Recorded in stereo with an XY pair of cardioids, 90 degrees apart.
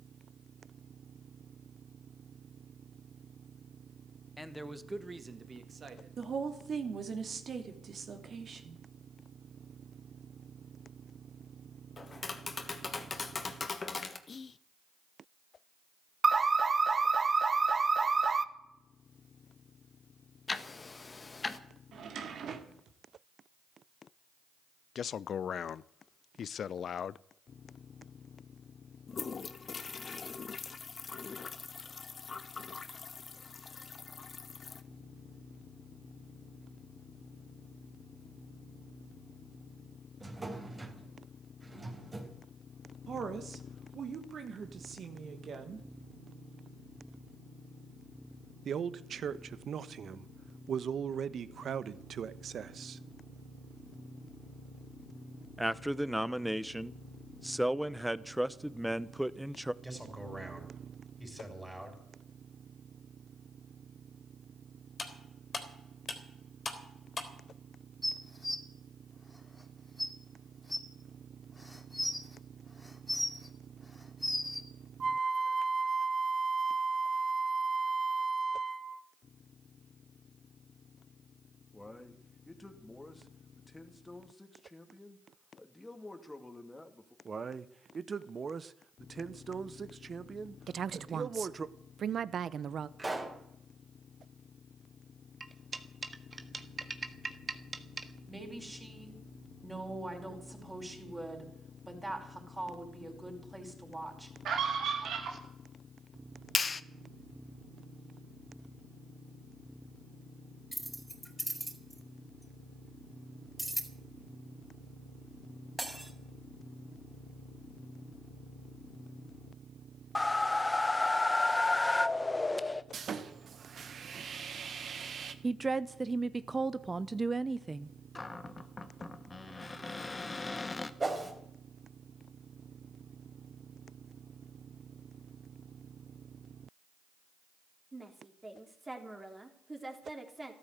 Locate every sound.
4.4 s a man speaking: 15° left, 1.5 m; by 6.2 s 50° right, 3 m
6.2 s a woman speaking: 50° right, 2.5 m
12.0 s tapping: 35° left, 2 m
14.3 s whispering: 45° left, 0.6 m
16.2 s an alarm: 35° right, 1.0 m
20.5 s ticking: 30° left, 1.5 m
21.9 s a drawer: 65° right, 2 m
24.9 s a man speaking: 60° left, 0.6 m
29.1 s a toilet flushing: 45° left, 1.1 m
40.2 s a drawer: 20° right, 3.5 m
43.1 s a woman speaking: 55° right, 1.9 m
48.6 s a man speaking: 60° right, 1.0 m
55.6 s a man speaking: straight ahead, 0.7 m
59.8 s a man speaking: 5° right, 5.5 m
65.0 s cutlery clinking: 40° left, 3.5 m
68.0 s dishes clattering: 10° left, 2.5 m
75.0 s a flute: 45° right, 1.5 m
81.7 s a man speaking: 15° left, 2.5 m
87.2 s a man speaking: 40° right, 1.1 m
90.7 s a woman speaking: 55° right, 0.7 m
93.0 s a pop: 20° right, 4.5 m
95.4 s cutlery clinking: 30° right, 1.5 m
98.3 s a woman speaking: 10° right, 5.5 m
104.5 s a scream: 65° right, 1.5 m
106.5 s a clap: 40° left, 0.8 m
110.7 s keys jangling: straight ahead, 5 m
115.8 s breaking glass: 10° right, 4.5 m
120.2 s a whoosh: 20° left, 0.8 m
122.9 s sawing: 55° right, 1.5 m
125.4 s a woman speaking: 25° right, 0.7 m
128.2 s a cupboard door: 30° left, 1.4 m
131.0 s a whoosh: 25° right, 3 m
137.9 s a woman speaking: 20° right, 4 m